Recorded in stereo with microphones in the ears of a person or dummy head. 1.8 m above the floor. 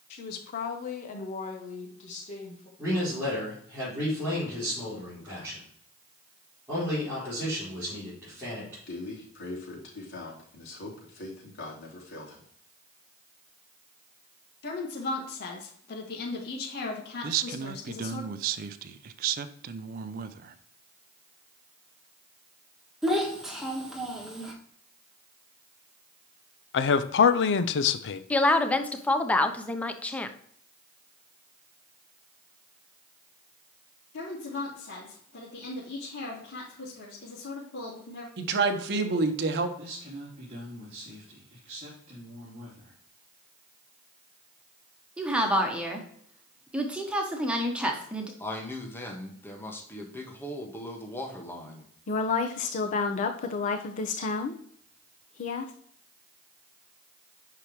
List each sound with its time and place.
0.1 s a woman speaking: 50° left (ahead or behind), 0.9 m; by 2.7 s 40° left (ahead or behind), 2 m
2.8 s a man speaking: 15° right (ahead or behind), 4.5 m
8.9 s a man speaking: 75° left (ahead or behind), 3 m
14.6 s a woman speaking: 60° left (ahead or behind), 2 m
17.2 s a man speaking: 55° right (ahead or behind), 0.7 m
23.0 s a child speaking: 5° right (ahead or behind), 1.3 m
26.7 s a man speaking: 70° left (ahead or behind), 0.8 m
28.3 s a woman speaking: 10° left (ahead or behind), 0.8 m
34.1 s a woman speaking: 75° left (ahead or behind), 3 m
38.4 s a woman speaking: 65° right (ahead or behind), 1.2 m
39.8 s a man speaking: 40° right (ahead or behind), 3 m
45.2 s a woman speaking: 5° right (ahead or behind), 1.1 m
48.4 s a man speaking: 15° left (ahead or behind), 1.6 m
52.1 s a woman speaking: 50° left (ahead or behind), 1.1 m